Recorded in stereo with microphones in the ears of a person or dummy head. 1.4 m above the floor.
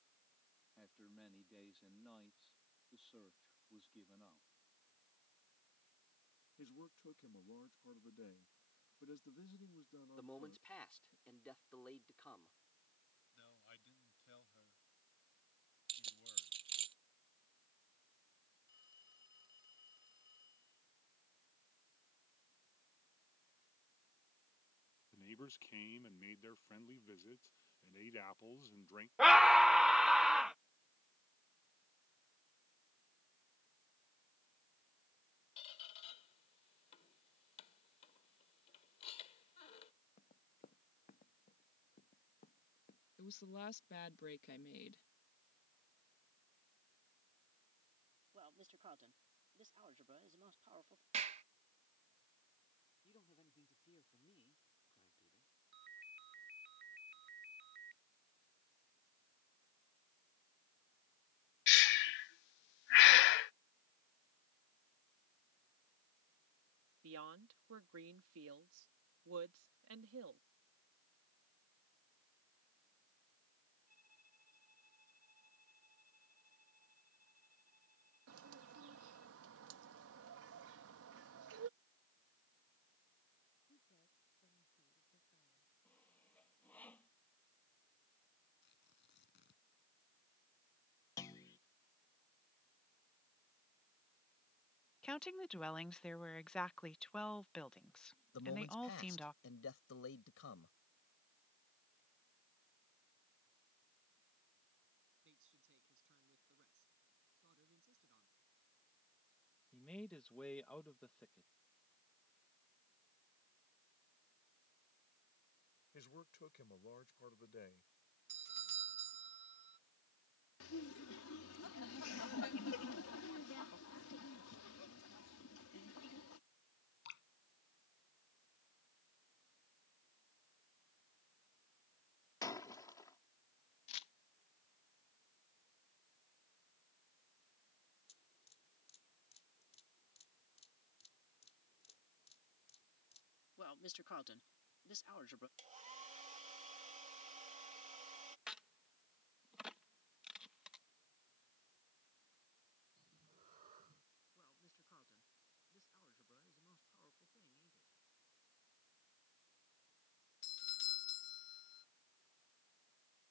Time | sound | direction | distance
0.8 | a man speaking | centre (ahead or behind) | ?
6.6 | a man speaking | 80° left | ?
10.2 | a man speaking | 10° left (ahead or behind) | ?
13.3 | a man speaking | 65° left (ahead or behind) | ?
15.9 | keys jangling | 30° right (ahead or behind) | ?
18.7 | a phone ringing | 20° right (ahead or behind) | ?
25.1 | a man speaking | 15° left (ahead or behind) | ?
29.2 | a scream | centre (ahead or behind) | ?
35.6 | a squeak | 30° left (ahead or behind) | ?
40.2 | running footsteps | 40° left (ahead or behind) | ?
43.2 | a woman speaking | 50° left (ahead or behind) | ?
48.3 | a man speaking | 35° right (ahead or behind) | ?
51.1 | a clap | 35° right (ahead or behind) | ?
53.0 | a man speaking | 30° left (ahead or behind) | ?
55.7 | a ringtone | 55° right (ahead or behind) | ?
61.7 | breathing | 60° left (ahead or behind) | ?
67.0 | a woman speaking | 80° right | ?
73.9 | a violin | 40° right (ahead or behind) | ?
78.3 | a bird | 70° right (ahead or behind) | ?
83.7 | a woman speaking | 40° left (ahead or behind) | ?
85.8 | sawing | 10° left (ahead or behind) | ?
88.6 | tearing paper | 60° left (ahead or behind) | ?
91.2 | a clunk | 20° left (ahead or behind) | ?
95.0 | a woman speaking | 5° left (ahead or behind) | ?
98.3 | a man speaking | 70° left (ahead or behind) | ?
105.2 | a man speaking | 60° right (ahead or behind) | ?
109.7 | a man speaking | 5° left (ahead or behind) | ?
115.9 | a man speaking | 55° left (ahead or behind) | ?
118.3 | a doorbell | 50° right (ahead or behind) | ?
120.6 | laughter | 80° left | ?
127.0 | dripping | 60° left (ahead or behind) | ?
132.4 | breaking glass | 20° left (ahead or behind) | ?
133.9 | crumpling | 35° left (ahead or behind) | ?
138.1 | dripping | 30° left (ahead or behind) | ?
143.6 | a man speaking | 70° left (ahead or behind) | ?
145.6 | a hair dryer | 30° right (ahead or behind) | ?
148.5 | a crack | centre (ahead or behind) | ?
153.0 | a cat meowing | 40° right (ahead or behind) | ?
154.3 | a man speaking | 20° left (ahead or behind) | ?
160.4 | a doorbell | 60° left (ahead or behind) | ?